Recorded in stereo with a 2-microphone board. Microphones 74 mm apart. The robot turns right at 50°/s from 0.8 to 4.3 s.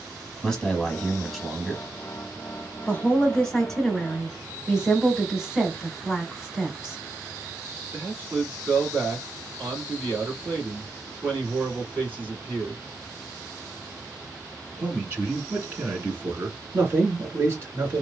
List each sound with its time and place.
0.4 s a man speaking: 10° left (ahead or behind), 1.0 m; by 1.8 s 5° right (ahead or behind), 1.0 m
2.9 s a woman speaking: 20° left (ahead or behind), 1.6 m; by 7.0 s 5° right (ahead or behind), 1.6 m
7.9 s a man speaking: 25° right (ahead or behind), 2 m
14.8 s a man speaking: 30° right (ahead or behind), 1.9 m
16.7 s a man speaking: 35° right (ahead or behind), 2.0 m